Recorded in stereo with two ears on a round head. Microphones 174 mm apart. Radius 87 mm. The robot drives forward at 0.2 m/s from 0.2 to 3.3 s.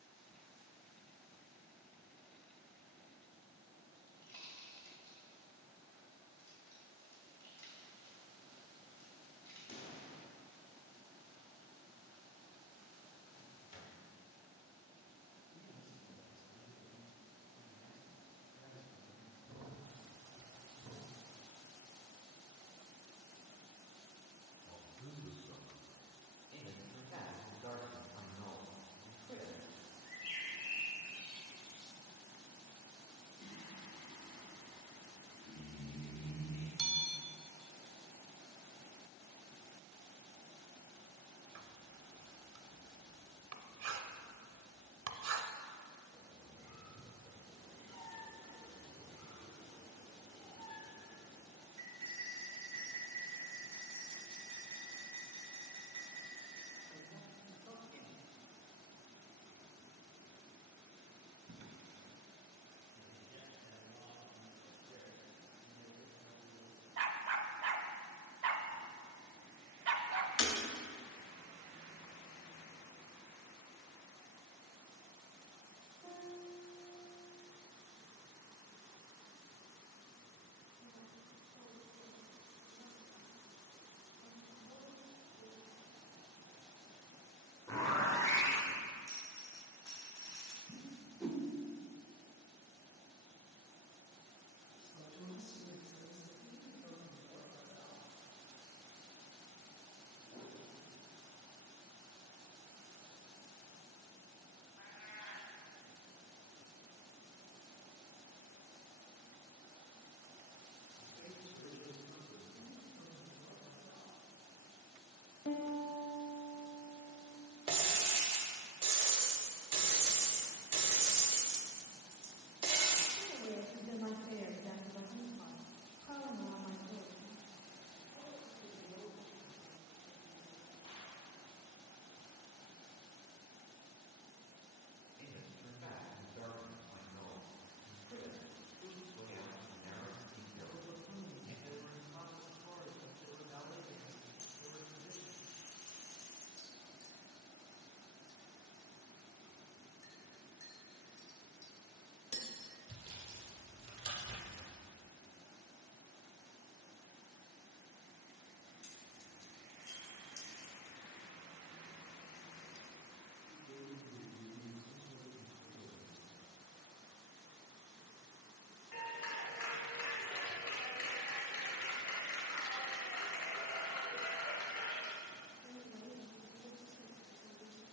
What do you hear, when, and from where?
4.0 s a pop: 15° left (ahead or behind), 1.7 m
9.7 s a pop: 30° left (ahead or behind), 0.8 m
13.3 s a microwave: 40° left (ahead or behind), 0.8 m
15.5 s a man speaking: 20° left (ahead or behind), 1.9 m
19.4 s a crack: 30° right (ahead or behind), 1.2 m
24.6 s a man speaking: 35° left (ahead or behind), 1.8 m
26.5 s a man speaking: 30° left (ahead or behind), 1.2 m
30.1 s a bird: 45° left (ahead or behind), 1.9 m
33.4 s singing: 80° left, 1.2 m
36.8 s a bell: 5° right (ahead or behind), 0.8 m
41.5 s writing: 75° right (ahead or behind), 0.5 m
46.1 s a squeak: 30° left (ahead or behind), 0.7 m
51.8 s cutlery clinking: 35° right (ahead or behind), 2.5 m
56.9 s a man speaking: 15° left (ahead or behind), 1.1 m
61.5 s a drawer: 60° right (ahead or behind), 0.8 m
62.9 s a man speaking: 25° right (ahead or behind), 2.5 m
67.0 s a dog barking: 65° right (ahead or behind), 0.5 m
70.4 s breaking glass: 65° left (ahead or behind), 0.8 m
76.0 s a piano: 15° left (ahead or behind), 1.3 m
80.8 s a woman speaking: 40° left (ahead or behind), 2.5 m
87.7 s a zipper: 15° left (ahead or behind), 1.2 m
89.1 s a dropped coin: 20° left (ahead or behind), 2 m
90.7 s a whoosh: 5° right (ahead or behind), 0.7 m
94.7 s a woman speaking: 70° left (ahead or behind), 2.5 m
96.4 s a man speaking: 20° left (ahead or behind), 2 m
100.3 s a piano: 25° left (ahead or behind), 2.5 m
104.8 s a cat meowing: 75° left (ahead or behind), 1.9 m
111.0 s a man speaking: 50° left (ahead or behind), 2 m
112.5 s a man speaking: 70° left (ahead or behind), 2.5 m
115.5 s a piano: 60° left (ahead or behind), 0.7 m
117.7 s breaking glass: 30° right (ahead or behind), 0.8 m
123.2 s a woman speaking: 15° left (ahead or behind), 0.9 m
128.1 s a woman speaking: 10° right (ahead or behind), 2.0 m
130.8 s a gunshot: 25° left (ahead or behind), 1.2 m
135.2 s a man speaking: 40° left (ahead or behind), 1.2 m
140.6 s a man speaking: 5° left (ahead or behind), 0.9 m
144.4 s a dropped coin: 40° left (ahead or behind), 1.9 m
146.6 s tapping: 35° left (ahead or behind), 0.9 m
152.9 s sawing: 35° right (ahead or behind), 1.6 m
158.8 s keys jangling: 55° left (ahead or behind), 1.6 m
163.5 s a man speaking: 45° left (ahead or behind), 1.9 m
168.9 s a clap: 55° left (ahead or behind), 2 m
175.4 s a woman speaking: 5° right (ahead or behind), 1.1 m